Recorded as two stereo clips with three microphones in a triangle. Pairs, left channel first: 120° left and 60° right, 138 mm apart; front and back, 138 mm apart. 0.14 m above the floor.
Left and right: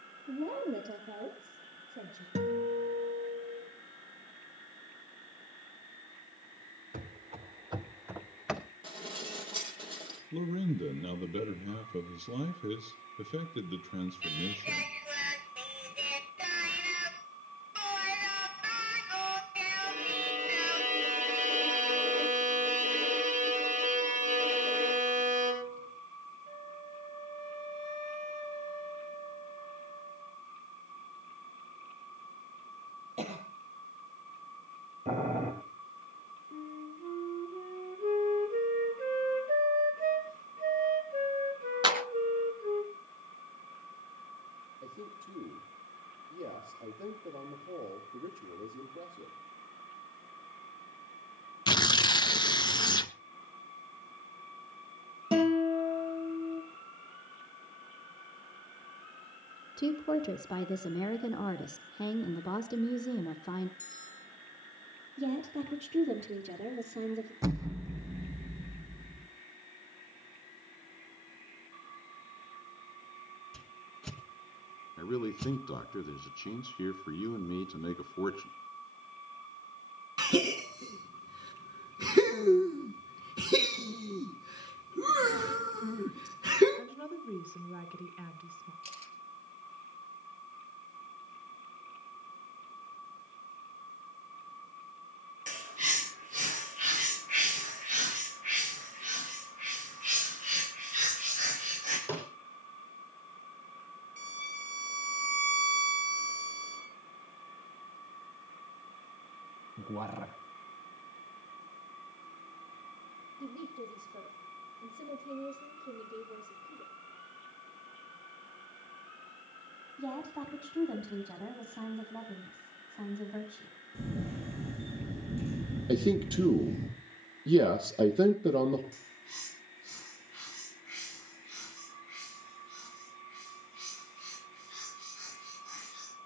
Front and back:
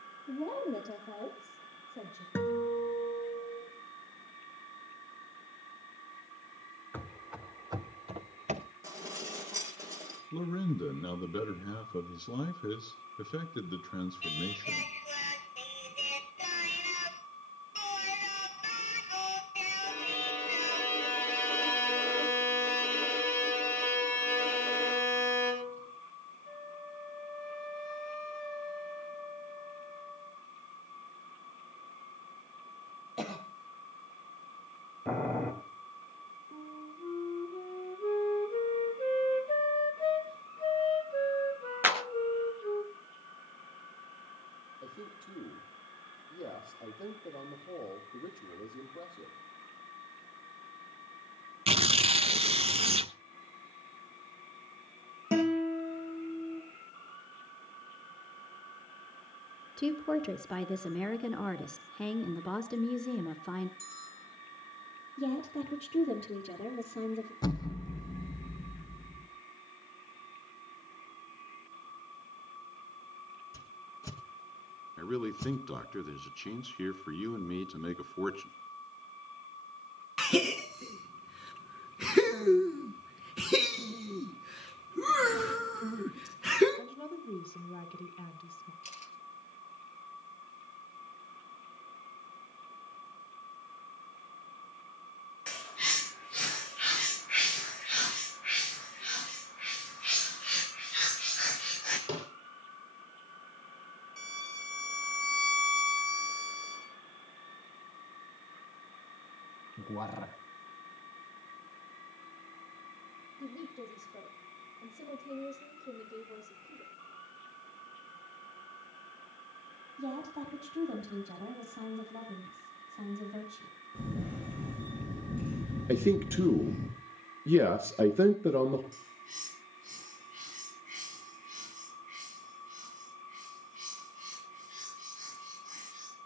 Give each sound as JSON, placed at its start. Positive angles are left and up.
{"t": 0.3, "sound": "a woman speaking", "azimuth_deg": -55, "distance_m": 5.5}
{"t": 2.4, "sound": "a guitar", "azimuth_deg": -70, "distance_m": 1.3}
{"t": 6.9, "sound": "running footsteps", "azimuth_deg": -75, "distance_m": 0.7}
{"t": 8.8, "sound": "dishes clattering", "azimuth_deg": -115, "distance_m": 3.5}
{"t": 10.3, "sound": "a man speaking", "azimuth_deg": -50, "distance_m": 1.6}
{"t": 14.2, "sound": "singing", "azimuth_deg": 20, "distance_m": 1.0}
{"t": 19.8, "sound": "a violin", "azimuth_deg": -75, "distance_m": 4.0}
{"t": 26.5, "sound": "a flute", "azimuth_deg": -85, "distance_m": 2.5}
{"t": 33.2, "sound": "a cough", "azimuth_deg": -90, "distance_m": 4.0}
{"t": 35.0, "sound": "boiling", "azimuth_deg": -85, "distance_m": 3.0}
{"t": 36.5, "sound": "a flute", "azimuth_deg": -50, "distance_m": 3.5}
{"t": 41.8, "sound": "a clap", "azimuth_deg": -110, "distance_m": 2.5}
{"t": 44.8, "sound": "a man speaking", "azimuth_deg": -55, "distance_m": 6.5}
{"t": 51.7, "sound": "tearing paper", "azimuth_deg": 165, "distance_m": 0.5}
{"t": 55.3, "sound": "a guitar", "azimuth_deg": -110, "distance_m": 7.0}
{"t": 59.8, "sound": "a woman speaking", "azimuth_deg": 80, "distance_m": 1.5}
{"t": 63.8, "sound": "a bell", "azimuth_deg": -40, "distance_m": 7.5}
{"t": 65.2, "sound": "a woman speaking", "azimuth_deg": -30, "distance_m": 3.5}
{"t": 67.4, "sound": "an explosion", "azimuth_deg": -20, "distance_m": 0.8}
{"t": 73.5, "sound": "a whoosh", "azimuth_deg": 35, "distance_m": 1.5}
{"t": 75.0, "sound": "a man speaking", "azimuth_deg": 90, "distance_m": 1.3}
{"t": 80.2, "sound": "a gasp", "azimuth_deg": -95, "distance_m": 2.0}
{"t": 86.8, "sound": "a woman speaking", "azimuth_deg": 10, "distance_m": 2.0}
{"t": 88.8, "sound": "a camera shutter", "azimuth_deg": -25, "distance_m": 2.0}
{"t": 95.5, "sound": "a bird", "azimuth_deg": -80, "distance_m": 3.5}
{"t": 102.1, "sound": "a snare drum", "azimuth_deg": -135, "distance_m": 5.0}
{"t": 104.2, "sound": "a violin", "azimuth_deg": -85, "distance_m": 4.0}
{"t": 109.8, "sound": "a man speaking", "azimuth_deg": -15, "distance_m": 1.1}
{"t": 113.4, "sound": "a woman speaking", "azimuth_deg": -65, "distance_m": 6.0}
{"t": 120.0, "sound": "a woman speaking", "azimuth_deg": -140, "distance_m": 6.5}
{"t": 124.0, "sound": "a camera shutter", "azimuth_deg": -100, "distance_m": 6.0}
{"t": 125.9, "sound": "a man speaking", "azimuth_deg": -110, "distance_m": 2.5}
{"t": 128.9, "sound": "a bird", "azimuth_deg": -160, "distance_m": 2.5}